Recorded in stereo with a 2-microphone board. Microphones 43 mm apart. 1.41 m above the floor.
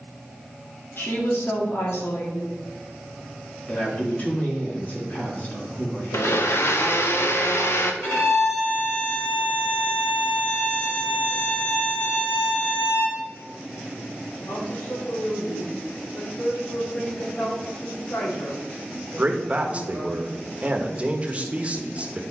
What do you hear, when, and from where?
1.0 s a woman speaking: 75° left (ahead or behind), 3 m
3.7 s a man speaking: 40° left (ahead or behind), 3 m
6.1 s a blender: 80° left, 0.9 m
8.0 s a violin: 70° left (ahead or behind), 4 m
14.5 s a woman speaking: 60° left (ahead or behind), 4.5 m
19.2 s a man speaking: 30° right (ahead or behind), 1.4 m